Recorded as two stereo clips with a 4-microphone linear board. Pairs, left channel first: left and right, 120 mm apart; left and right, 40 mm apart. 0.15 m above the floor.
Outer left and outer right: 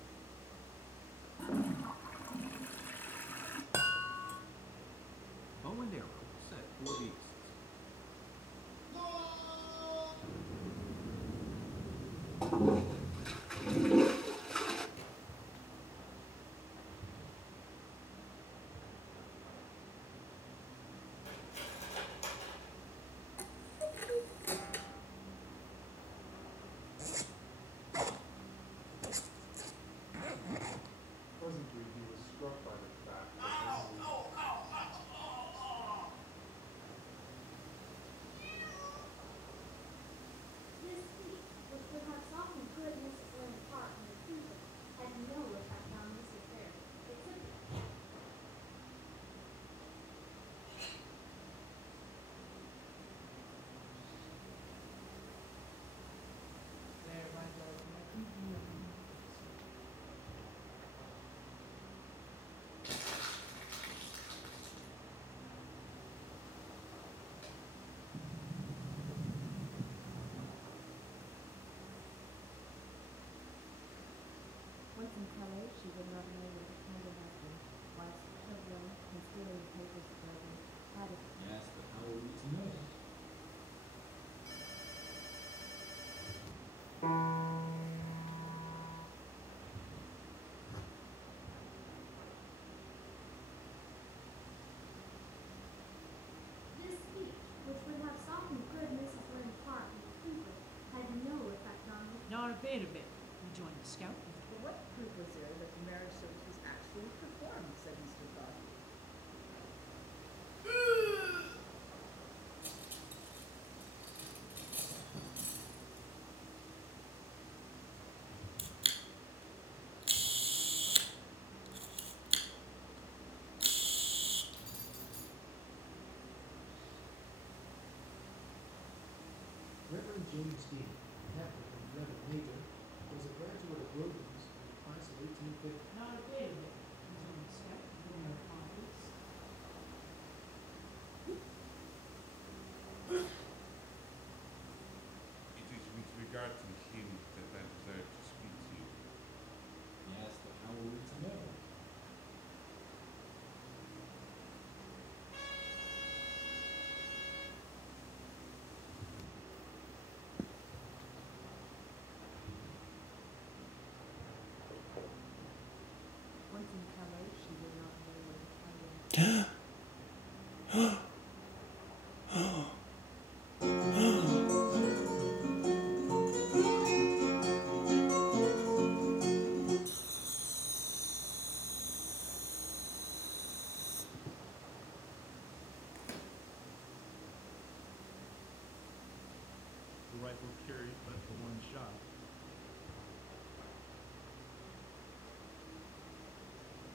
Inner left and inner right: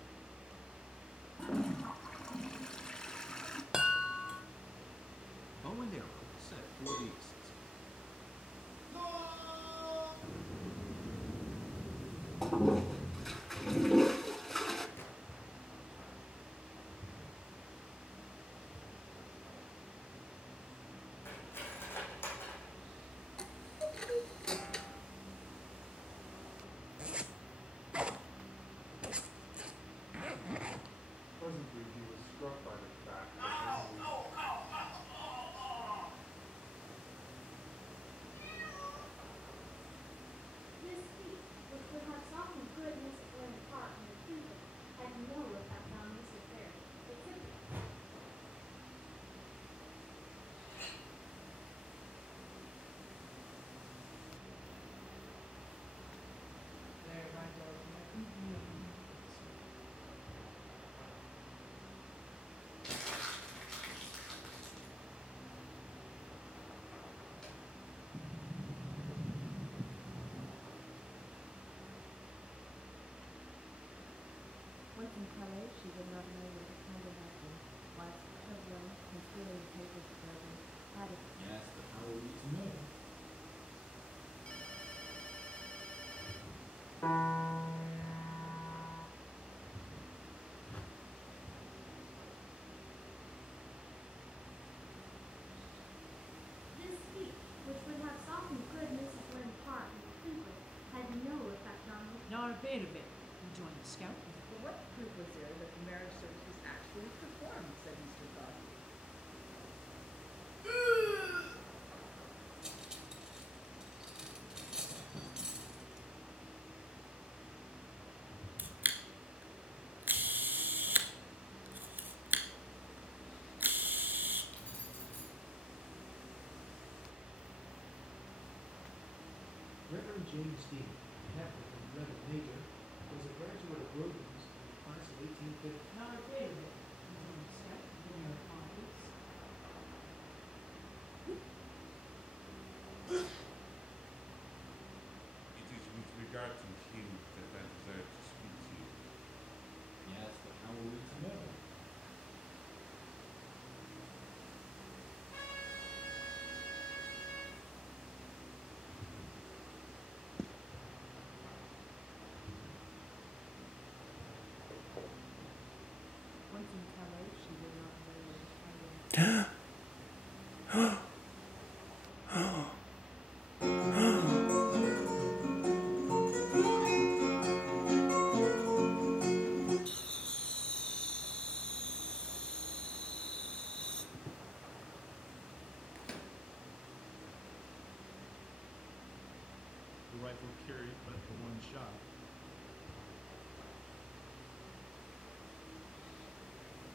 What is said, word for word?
Bow and arrow set for beasts. Presently, he was struck by the fact that ow, ow, ow, ow, ow, ow. This speech, which would have softened good Missus Lynde's heart in the future, had no effect on Mister Fairy, except there, my dog, my computer. Once in Calais, she would not know what a kind of action, whilst covering, concealing the papers of Bergen, had it. Yes, but how are we to know it? This speech, which would have softened good Missus Lynde's heart in the future, had no effect on her. Not a bit of it, rejoined the scout. What proof was there that the marriage service was actually performed, said Mister Crosby. Reverend James Dean, Captain and Brevet Major, was a graduate of Williams in the class of eighteen fifty. Not a bit of it. It is with regard to him that I desire to speak to you. Yes, but how are we to know? Once in Calais, she did not know what to find. The rifle carried but for one shot.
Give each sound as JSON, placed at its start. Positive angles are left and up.
{"t": 1.4, "sound": "a toilet flushing", "side_deg": 15, "distance_m": 0.8}
{"t": 3.7, "sound": "a chime", "side_deg": -20, "distance_m": 1.2}
{"t": 5.5, "sound": "a man speaking", "side_deg": 15, "distance_m": 1.0}
{"t": 6.9, "sound": "a cowbell", "side_deg": 60, "distance_m": 4.0}
{"t": 8.9, "sound": "a shout", "side_deg": -45, "distance_m": 3.0}
{"t": 10.2, "sound": "a sliding door", "side_deg": 20, "distance_m": 1.8}
{"t": 12.4, "sound": "a toilet flushing", "side_deg": 5, "distance_m": 0.8}
{"t": 15.0, "sound": "a gunshot", "side_deg": 65, "distance_m": 2.0}
{"t": 21.2, "sound": "cutlery clinking", "side_deg": 65, "distance_m": 4.0}
{"t": 23.4, "sound": "a chime", "side_deg": 15, "distance_m": 0.8}
{"t": 27.0, "sound": "a zipper", "side_deg": -25, "distance_m": 0.7}
{"t": 31.4, "sound": "a man speaking", "side_deg": 45, "distance_m": 7.5}
{"t": 33.4, "sound": "a shout", "side_deg": 40, "distance_m": 7.0}
{"t": 38.3, "sound": "a cat meowing", "side_deg": 75, "distance_m": 3.0}
{"t": 40.8, "sound": "a woman speaking", "side_deg": -10, "distance_m": 5.0}
{"t": 47.6, "sound": "a whoosh", "side_deg": -50, "distance_m": 2.5}
{"t": 50.7, "sound": "a clink", "side_deg": 65, "distance_m": 5.5}
{"t": 57.0, "sound": "a woman speaking", "side_deg": 10, "distance_m": 5.5}
{"t": 62.8, "sound": "crumpling", "side_deg": 15, "distance_m": 6.5}
{"t": 68.1, "sound": "a sliding door", "side_deg": -20, "distance_m": 0.7}
{"t": 75.0, "sound": "a woman speaking", "side_deg": -35, "distance_m": 1.3}
{"t": 81.4, "sound": "a man speaking", "side_deg": -30, "distance_m": 2.0}
{"t": 84.5, "sound": "a ringtone", "side_deg": 25, "distance_m": 1.4}
{"t": 87.0, "sound": "a piano", "side_deg": 75, "distance_m": 3.5}
{"t": 90.6, "sound": "a whoosh", "side_deg": 30, "distance_m": 1.4}
{"t": 96.7, "sound": "a woman speaking", "side_deg": -30, "distance_m": 2.5}
{"t": 102.3, "sound": "a woman speaking", "side_deg": 0, "distance_m": 1.5}
{"t": 104.5, "sound": "a woman speaking", "side_deg": 30, "distance_m": 2.0}
{"t": 110.6, "sound": "a scream", "side_deg": -10, "distance_m": 5.5}
{"t": 112.6, "sound": "cutlery clinking", "side_deg": -15, "distance_m": 2.5}
{"t": 118.6, "sound": "a camera shutter", "side_deg": -50, "distance_m": 1.1}
{"t": 124.5, "sound": "keys jangling", "side_deg": 40, "distance_m": 4.0}
{"t": 129.9, "sound": "a man speaking", "side_deg": -25, "distance_m": 3.5}
{"t": 135.9, "sound": "a woman speaking", "side_deg": 40, "distance_m": 7.5}
{"t": 141.3, "sound": "a whoosh", "side_deg": -60, "distance_m": 0.6}
{"t": 143.1, "sound": "a sneeze", "side_deg": -15, "distance_m": 2.0}
{"t": 145.6, "sound": "a man speaking", "side_deg": 0, "distance_m": 2.5}
{"t": 150.1, "sound": "a man speaking", "side_deg": -30, "distance_m": 4.0}
{"t": 155.3, "sound": "a trumpet", "side_deg": 70, "distance_m": 4.0}
{"t": 160.4, "sound": "footsteps", "side_deg": 15, "distance_m": 0.5}
{"t": 166.5, "sound": "a woman speaking", "side_deg": -5, "distance_m": 1.5}
{"t": 169.1, "sound": "a gasp", "side_deg": 60, "distance_m": 0.7}
{"t": 173.6, "sound": "a guitar", "side_deg": 35, "distance_m": 7.5}
{"t": 179.8, "sound": "laughter", "side_deg": 20, "distance_m": 1.2}
{"t": 184.1, "sound": "footsteps", "side_deg": 40, "distance_m": 1.0}
{"t": 185.9, "sound": "a microwave", "side_deg": 20, "distance_m": 1.8}
{"t": 190.1, "sound": "a man speaking", "side_deg": 15, "distance_m": 1.3}